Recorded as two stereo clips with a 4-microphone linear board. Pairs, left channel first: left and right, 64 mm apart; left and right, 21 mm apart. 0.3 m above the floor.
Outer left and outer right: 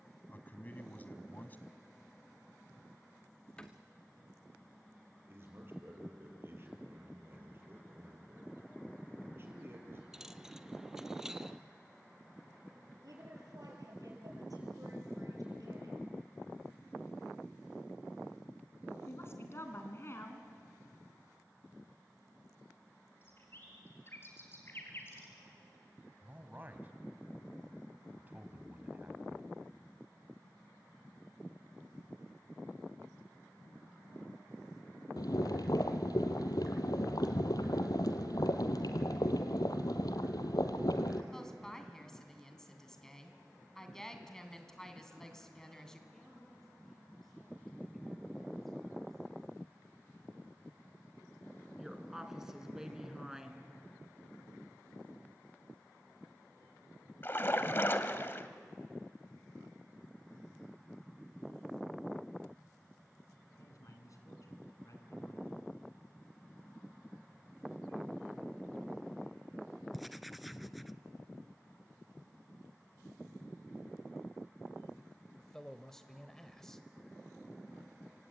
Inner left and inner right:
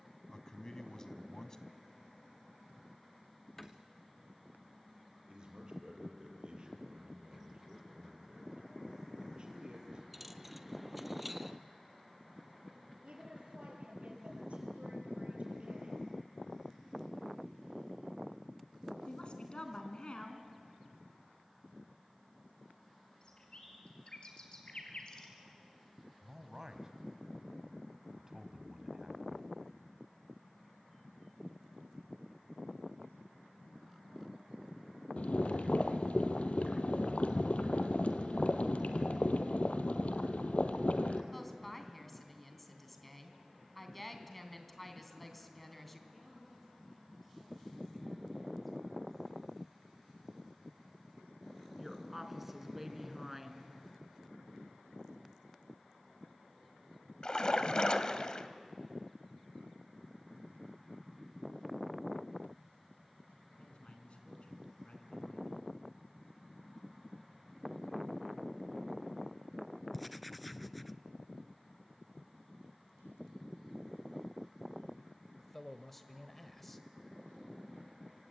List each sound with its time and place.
0.3 s a man speaking: 25° left (ahead or behind), 2.0 m
3.6 s footsteps: 15° left (ahead or behind), 1.9 m
5.3 s a man speaking: 40° right (ahead or behind), 6 m
10.1 s a dropped coin: 5° right (ahead or behind), 1.0 m
13.0 s a woman speaking: 65° right (ahead or behind), 8 m
19.1 s a woman speaking: 45° left (ahead or behind), 3.5 m
23.2 s a bird: 40° left (ahead or behind), 4 m
26.2 s a man speaking: 30° right (ahead or behind), 2.5 m
35.2 s boiling: 75° left (ahead or behind), 1.7 m
41.3 s a woman speaking: 5° left (ahead or behind), 3 m
46.1 s a woman speaking: centre (ahead or behind), 7.5 m
51.8 s a woman speaking: 10° right (ahead or behind), 3 m
57.2 s a splash: 40° left (ahead or behind), 1.1 m
63.6 s a man speaking: 60° left (ahead or behind), 3.5 m
69.9 s writing: centre (ahead or behind), 0.6 m
75.4 s a man speaking: 10° left (ahead or behind), 1.0 m